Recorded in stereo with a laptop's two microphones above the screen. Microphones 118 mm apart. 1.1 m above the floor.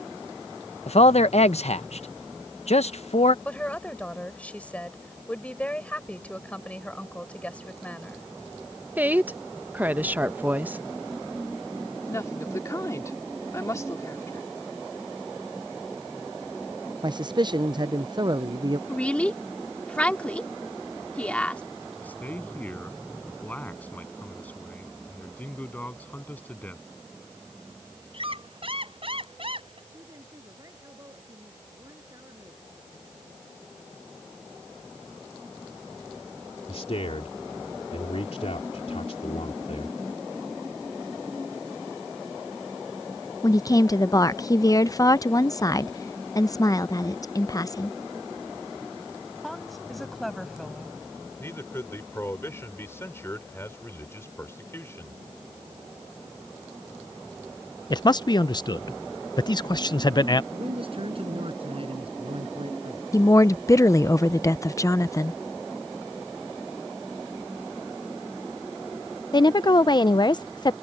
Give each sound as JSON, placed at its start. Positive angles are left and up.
{"t": 0.9, "sound": "a man speaking", "side_deg": 65}
{"t": 3.5, "sound": "a woman speaking", "side_deg": 10}
{"t": 9.0, "sound": "a woman speaking", "side_deg": -15}
{"t": 12.1, "sound": "a woman speaking", "side_deg": 25}
{"t": 17.0, "sound": "a man speaking", "side_deg": -40}
{"t": 18.9, "sound": "a woman speaking", "side_deg": 10}
{"t": 21.9, "sound": "a man speaking", "side_deg": 15}
{"t": 28.1, "sound": "a squeak", "side_deg": -50}
{"t": 29.9, "sound": "a woman speaking", "side_deg": -30}
{"t": 36.7, "sound": "a man speaking", "side_deg": 60}
{"t": 43.4, "sound": "a woman speaking", "side_deg": 30}
{"t": 49.4, "sound": "a woman speaking", "side_deg": 0}
{"t": 51.4, "sound": "a man speaking", "side_deg": 20}
{"t": 57.9, "sound": "a man speaking", "side_deg": 35}
{"t": 60.5, "sound": "a man speaking", "side_deg": -50}
{"t": 63.1, "sound": "a woman speaking", "side_deg": 25}
{"t": 69.3, "sound": "a woman speaking", "side_deg": 40}